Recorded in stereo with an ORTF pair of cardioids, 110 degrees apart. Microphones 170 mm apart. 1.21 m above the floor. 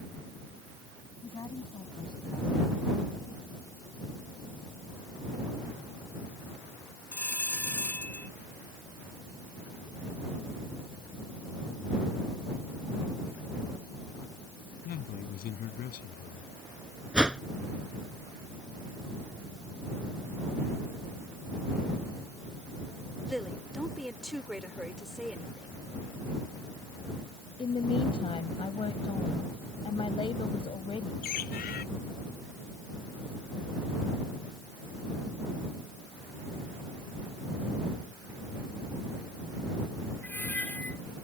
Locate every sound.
1.2 s a woman speaking: 25° left
7.1 s a bell: 10° left
14.8 s a man speaking: 65° left
17.1 s a whoosh: 5° right
23.3 s a woman speaking: 5° right
27.6 s a woman speaking: 30° left
31.2 s a bird: 60° left
40.2 s a squeak: 10° left